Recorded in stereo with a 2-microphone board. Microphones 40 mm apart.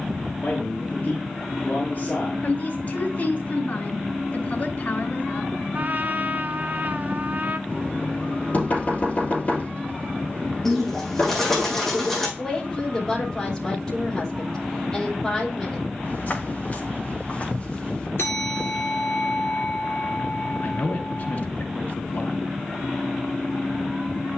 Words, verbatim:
Fighting for deep, alongside. From these two things combined, the public power was up. Away flew the butterfly's wife to her husband, and in five minutes... I know it. What's the plot?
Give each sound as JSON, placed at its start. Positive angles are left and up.
{"t": 0.4, "sound": "a man speaking", "side_deg": 40, "distance_m": 4.5}
{"t": 2.4, "sound": "a woman speaking", "side_deg": 45, "distance_m": 3.0}
{"t": 5.7, "sound": "a trumpet", "side_deg": -50, "distance_m": 0.6}
{"t": 7.7, "sound": "knocking", "side_deg": 40, "distance_m": 4.5}
{"t": 10.7, "sound": "a bird", "side_deg": 10, "distance_m": 2.5}
{"t": 12.4, "sound": "a woman speaking", "side_deg": 20, "distance_m": 5.5}
{"t": 16.0, "sound": "footsteps", "side_deg": 50, "distance_m": 2.5}
{"t": 18.2, "sound": "a bell", "side_deg": 70, "distance_m": 1.4}
{"t": 20.6, "sound": "a man speaking", "side_deg": 45, "distance_m": 1.9}